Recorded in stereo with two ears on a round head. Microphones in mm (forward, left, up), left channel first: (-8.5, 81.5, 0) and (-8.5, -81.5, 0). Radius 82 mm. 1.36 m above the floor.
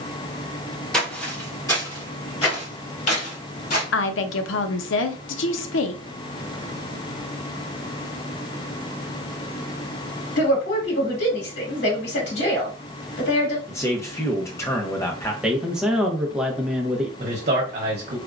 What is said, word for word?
I beg your pardon, sir. Did you speak? If it were poor people who did these things, they would be sent to jail. But they are... It saved fuel to turn where that path... Safe and sound, replied the man with it. His dark eyes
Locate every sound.
0.9 s footsteps: 5° left (ahead or behind), 1.8 m; by 3.8 s 50° left (ahead or behind), 2.5 m
3.9 s a woman speaking: 80° left, 0.6 m
10.4 s a woman speaking: 60° left (ahead or behind), 2 m
13.7 s a man speaking: 15° left (ahead or behind), 0.8 m
15.4 s a man speaking: 5° right (ahead or behind), 0.9 m
17.2 s a man speaking: 45° right (ahead or behind), 1.2 m